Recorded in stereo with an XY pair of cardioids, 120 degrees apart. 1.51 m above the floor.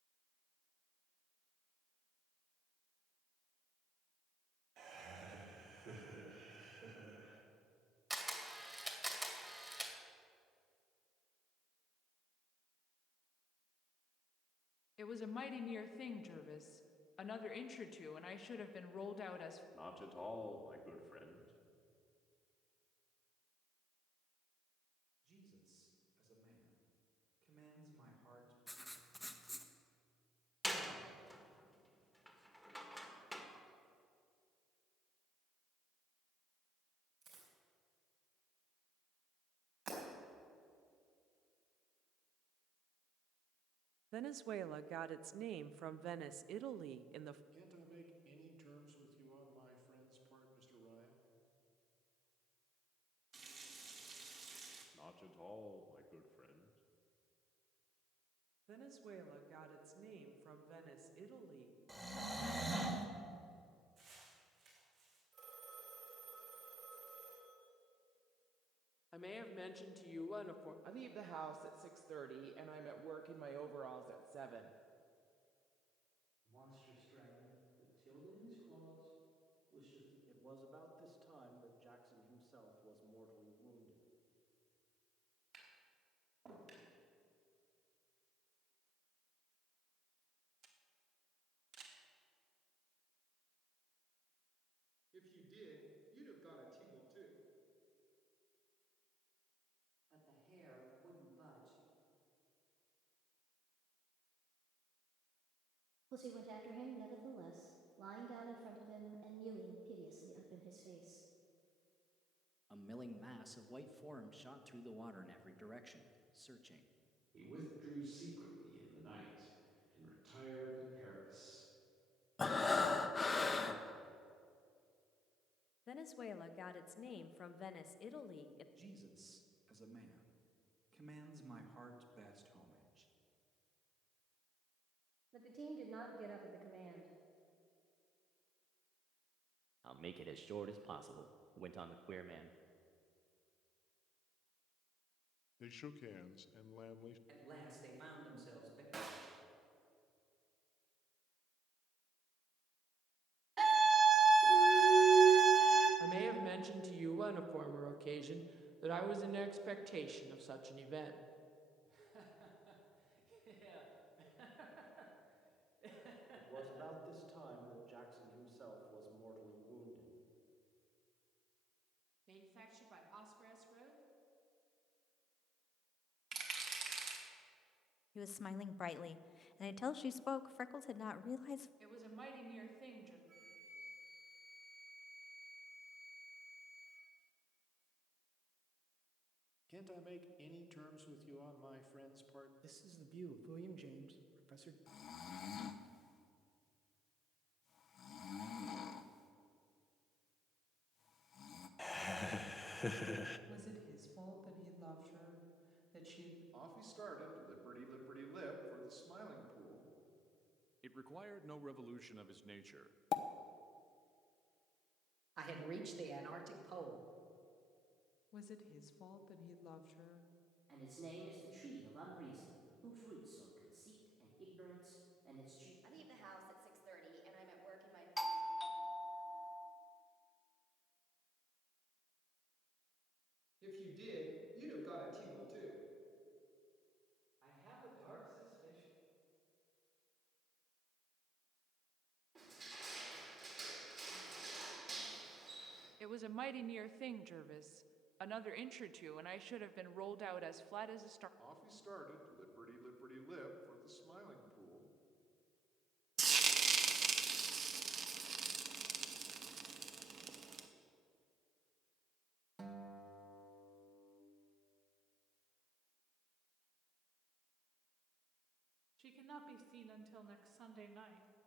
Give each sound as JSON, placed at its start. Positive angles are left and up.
{"t": 4.8, "sound": "laughter", "azimuth_deg": -65, "distance_m": 2.5}
{"t": 8.1, "sound": "a camera shutter", "azimuth_deg": -10, "distance_m": 2.0}
{"t": 15.0, "sound": "a woman speaking", "azimuth_deg": 40, "distance_m": 1.0}
{"t": 19.7, "sound": "a man speaking", "azimuth_deg": 15, "distance_m": 1.3}
{"t": 25.2, "sound": "a man speaking", "azimuth_deg": -60, "distance_m": 4.5}
{"t": 28.7, "sound": "writing", "azimuth_deg": 0, "distance_m": 1.2}
{"t": 30.6, "sound": "a door slam", "azimuth_deg": 0, "distance_m": 1.8}
{"t": 37.2, "sound": "a dropped coin", "azimuth_deg": -60, "distance_m": 4.0}
{"t": 39.9, "sound": "breaking glass", "azimuth_deg": -60, "distance_m": 4.0}
{"t": 44.1, "sound": "a woman speaking", "azimuth_deg": -65, "distance_m": 0.6}
{"t": 47.5, "sound": "a man speaking", "azimuth_deg": -60, "distance_m": 2.5}
{"t": 53.3, "sound": "a running tap", "azimuth_deg": -45, "distance_m": 3.0}
{"t": 54.9, "sound": "a man speaking", "azimuth_deg": 10, "distance_m": 0.9}
{"t": 58.7, "sound": "a woman speaking", "azimuth_deg": -60, "distance_m": 1.7}
{"t": 61.9, "sound": "snoring", "azimuth_deg": -10, "distance_m": 2.0}
{"t": 64.0, "sound": "footsteps", "azimuth_deg": -65, "distance_m": 5.5}
{"t": 65.3, "sound": "a phone ringing", "azimuth_deg": -50, "distance_m": 6.5}
{"t": 69.1, "sound": "a woman speaking", "azimuth_deg": 15, "distance_m": 1.4}
{"t": 70.8, "sound": "a woman speaking", "azimuth_deg": -55, "distance_m": 0.8}
{"t": 76.5, "sound": "a man speaking", "azimuth_deg": -50, "distance_m": 5.0}
{"t": 80.3, "sound": "a man speaking", "azimuth_deg": -35, "distance_m": 2.0}
{"t": 85.5, "sound": "tapping", "azimuth_deg": -45, "distance_m": 4.5}
{"t": 90.6, "sound": "a camera shutter", "azimuth_deg": -60, "distance_m": 2.0}
{"t": 95.1, "sound": "a woman speaking", "azimuth_deg": -30, "distance_m": 4.5}
{"t": 100.1, "sound": "a woman speaking", "azimuth_deg": -50, "distance_m": 5.5}
{"t": 106.1, "sound": "a woman speaking", "azimuth_deg": -65, "distance_m": 1.5}
{"t": 112.7, "sound": "a man speaking", "azimuth_deg": -5, "distance_m": 1.3}
{"t": 117.3, "sound": "a man speaking", "azimuth_deg": -50, "distance_m": 5.0}
{"t": 122.4, "sound": "breathing", "azimuth_deg": 25, "distance_m": 1.0}
{"t": 125.9, "sound": "a woman speaking", "azimuth_deg": 45, "distance_m": 1.0}
{"t": 128.8, "sound": "a man speaking", "azimuth_deg": -35, "distance_m": 2.0}
{"t": 135.3, "sound": "a woman speaking", "azimuth_deg": -45, "distance_m": 1.5}
{"t": 139.8, "sound": "a man speaking", "azimuth_deg": -45, "distance_m": 0.6}
{"t": 145.6, "sound": "a man speaking", "azimuth_deg": 50, "distance_m": 0.7}
{"t": 147.3, "sound": "a man speaking", "azimuth_deg": -60, "distance_m": 5.0}
{"t": 148.9, "sound": "a gunshot", "azimuth_deg": -35, "distance_m": 1.4}
{"t": 153.6, "sound": "a scream", "azimuth_deg": -35, "distance_m": 3.5}
{"t": 156.0, "sound": "a woman speaking", "azimuth_deg": -40, "distance_m": 1.4}
{"t": 161.9, "sound": "laughter", "azimuth_deg": -55, "distance_m": 2.0}
{"t": 166.3, "sound": "a man speaking", "azimuth_deg": -35, "distance_m": 3.5}
{"t": 172.3, "sound": "a woman speaking", "azimuth_deg": -50, "distance_m": 3.0}
{"t": 176.3, "sound": "a rattle", "azimuth_deg": -50, "distance_m": 2.5}
{"t": 178.2, "sound": "a woman speaking", "azimuth_deg": 40, "distance_m": 0.6}
{"t": 181.8, "sound": "a woman speaking", "azimuth_deg": -30, "distance_m": 3.0}
{"t": 183.3, "sound": "a flute", "azimuth_deg": -40, "distance_m": 5.5}
{"t": 189.7, "sound": "a man speaking", "azimuth_deg": 0, "distance_m": 1.6}
{"t": 192.6, "sound": "a man speaking", "azimuth_deg": -50, "distance_m": 1.0}
{"t": 194.9, "sound": "snoring", "azimuth_deg": 55, "distance_m": 0.8}
{"t": 201.8, "sound": "laughter", "azimuth_deg": 15, "distance_m": 0.9}
{"t": 203.5, "sound": "a woman speaking", "azimuth_deg": -25, "distance_m": 3.0}
{"t": 206.5, "sound": "a man speaking", "azimuth_deg": -45, "distance_m": 3.0}
{"t": 210.8, "sound": "a man speaking", "azimuth_deg": -15, "distance_m": 0.7}
{"t": 213.1, "sound": "a pop", "azimuth_deg": 65, "distance_m": 0.8}
{"t": 215.4, "sound": "a man speaking", "azimuth_deg": -55, "distance_m": 2.5}
{"t": 218.3, "sound": "a woman speaking", "azimuth_deg": 60, "distance_m": 1.2}
{"t": 220.7, "sound": "a man speaking", "azimuth_deg": -45, "distance_m": 3.0}
{"t": 225.8, "sound": "a woman speaking", "azimuth_deg": -70, "distance_m": 3.0}
{"t": 228.2, "sound": "a doorbell", "azimuth_deg": 10, "distance_m": 1.1}
{"t": 233.6, "sound": "a woman speaking", "azimuth_deg": -40, "distance_m": 6.0}
{"t": 237.4, "sound": "a man speaking", "azimuth_deg": -60, "distance_m": 4.0}
{"t": 242.3, "sound": "crushing", "azimuth_deg": -35, "distance_m": 3.0}
{"t": 246.0, "sound": "a woman speaking", "azimuth_deg": -60, "distance_m": 0.6}
{"t": 251.4, "sound": "a man speaking", "azimuth_deg": -20, "distance_m": 2.0}
{"t": 256.2, "sound": "frying", "azimuth_deg": -40, "distance_m": 1.2}
{"t": 262.6, "sound": "a guitar", "azimuth_deg": -25, "distance_m": 1.7}
{"t": 269.0, "sound": "a woman speaking", "azimuth_deg": -55, "distance_m": 1.8}